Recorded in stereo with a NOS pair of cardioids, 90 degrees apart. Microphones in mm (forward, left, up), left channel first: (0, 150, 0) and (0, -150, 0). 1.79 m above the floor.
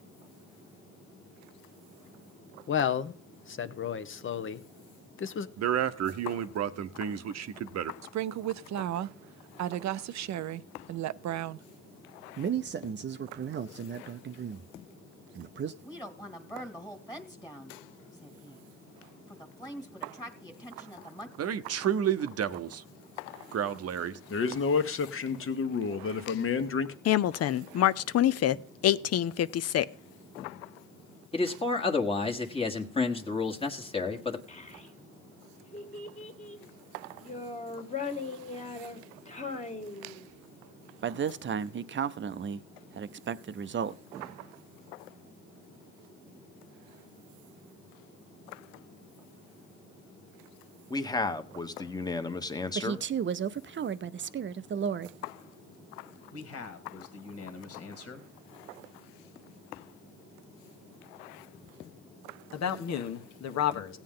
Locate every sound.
2.7 s a man speaking: 45° left, 0.9 m
5.6 s a man speaking: 60° right, 0.9 m
8.0 s a woman speaking: 65° right, 0.6 m
12.4 s a man speaking: 40° right, 0.6 m
15.8 s a woman speaking: 10° left, 2 m
21.4 s a man speaking: 55° right, 0.8 m
24.3 s a man speaking: 45° left, 1.3 m
27.1 s a woman speaking: 55° left, 0.6 m
31.3 s a man speaking: 20° left, 1.5 m
34.5 s a child speaking: 25° left, 1.8 m
41.0 s a man speaking: 40° right, 0.7 m
50.9 s a man speaking: 15° left, 1.3 m
52.8 s a woman speaking: 40° right, 0.6 m
56.3 s a man speaking: 50° left, 1.9 m
62.5 s a man speaking: 65° left, 1.4 m